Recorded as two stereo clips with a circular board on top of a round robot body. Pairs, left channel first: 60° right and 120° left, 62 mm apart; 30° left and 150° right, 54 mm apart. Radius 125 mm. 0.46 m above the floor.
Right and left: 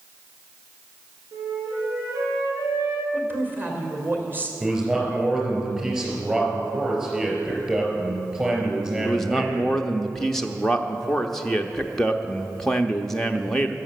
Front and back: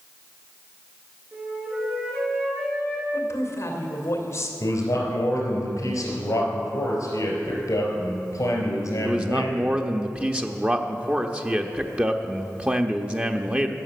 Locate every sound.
1.3 s a flute: 155° left, 4 m
3.1 s a woman speaking: 65° left, 2.5 m
4.6 s a man speaking: 45° left, 4 m
9.1 s a man speaking: 130° right, 0.9 m